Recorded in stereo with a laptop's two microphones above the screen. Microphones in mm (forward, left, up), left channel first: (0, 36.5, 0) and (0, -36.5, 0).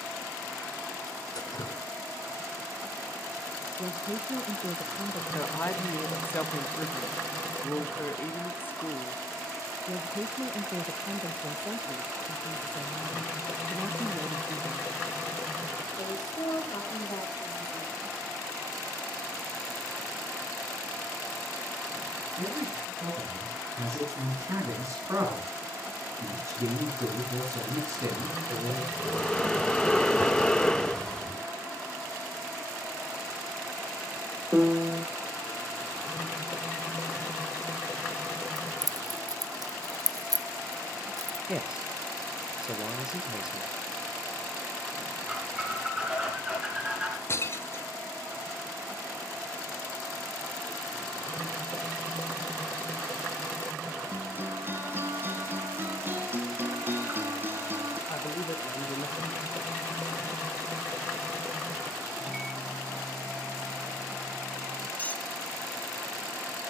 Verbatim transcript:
Her idea of self-improvement drove her even at school. The educational interdependence from centuries includes the connecting ladies to them. So we're still talking about every problem has its antagonist problem. Each being improved to a certain extent yes, so long as he pays me. I believe it and you listen.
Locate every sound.
1.4 s dripping: 65° left (ahead or behind), 1.4 m
3.8 s a woman speaking: 20° right (ahead or behind), 0.7 m
5.3 s a woman speaking: 30° left (ahead or behind), 1.0 m
9.9 s a woman speaking: 20° right (ahead or behind), 1.0 m
16.0 s a woman speaking: 65° left (ahead or behind), 6 m
22.4 s a man speaking: 40° right (ahead or behind), 10 m
28.9 s breathing: 10° left (ahead or behind), 0.6 m
34.5 s a piano: 15° right (ahead or behind), 1.9 m
38.6 s keys jangling: 60° right (ahead or behind), 0.9 m
41.5 s a man speaking: 10° right (ahead or behind), 0.9 m
45.3 s a squeak: 10° right (ahead or behind), 3.5 m
47.3 s breaking glass: 40° left (ahead or behind), 0.7 m
54.1 s a guitar: 35° right (ahead or behind), 3 m
58.1 s a man speaking: 55° left (ahead or behind), 1.2 m
62.2 s a microwave: 5° right (ahead or behind), 0.9 m
65.0 s a squeak: 20° left (ahead or behind), 0.9 m